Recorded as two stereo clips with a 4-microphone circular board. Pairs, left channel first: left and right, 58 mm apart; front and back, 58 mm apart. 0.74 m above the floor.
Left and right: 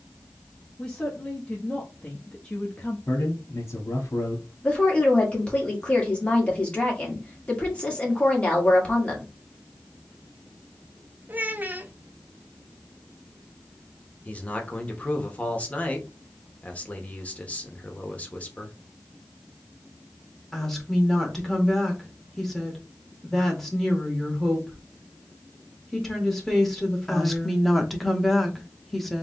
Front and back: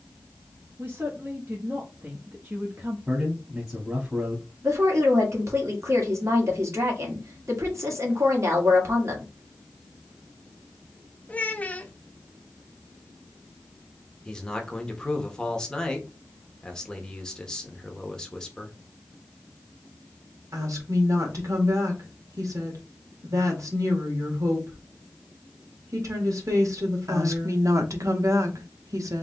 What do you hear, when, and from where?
0.8 s a woman speaking: 155° left, 1.1 m
3.1 s a man speaking: 110° left, 1.6 m
4.6 s a woman speaking: 160° left, 2.0 m
11.3 s a child speaking: 50° right, 0.7 m
14.2 s a man speaking: 60° left, 1.1 m
20.5 s a woman speaking: 175° left, 2.0 m
27.1 s a woman speaking: straight behind, 1.1 m